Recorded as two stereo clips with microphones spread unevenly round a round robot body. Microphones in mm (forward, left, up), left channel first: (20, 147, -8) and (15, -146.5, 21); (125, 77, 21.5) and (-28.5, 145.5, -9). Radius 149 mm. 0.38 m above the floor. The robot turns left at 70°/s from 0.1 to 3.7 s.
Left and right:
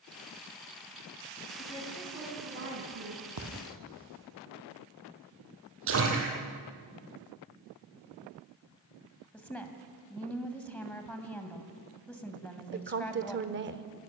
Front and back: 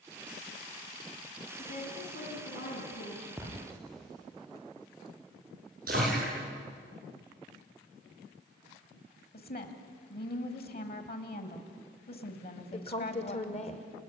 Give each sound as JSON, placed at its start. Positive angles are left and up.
{"t": 1.6, "sound": "a woman speaking", "azimuth_deg": 30, "distance_m": 3.0}
{"t": 3.4, "sound": "a splash", "azimuth_deg": -120, "distance_m": 4.0}
{"t": 9.3, "sound": "a woman speaking", "azimuth_deg": 5, "distance_m": 2.5}
{"t": 12.7, "sound": "a woman speaking", "azimuth_deg": -70, "distance_m": 1.1}